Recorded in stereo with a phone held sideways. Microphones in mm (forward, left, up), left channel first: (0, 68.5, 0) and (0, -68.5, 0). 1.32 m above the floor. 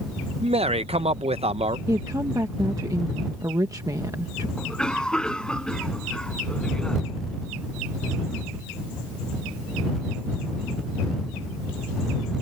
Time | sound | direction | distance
0.4 | a man speaking | 45° right (ahead or behind) | ?
1.9 | a woman speaking | 25° right (ahead or behind) | ?
4.6 | a cough | 5° left (ahead or behind) | ?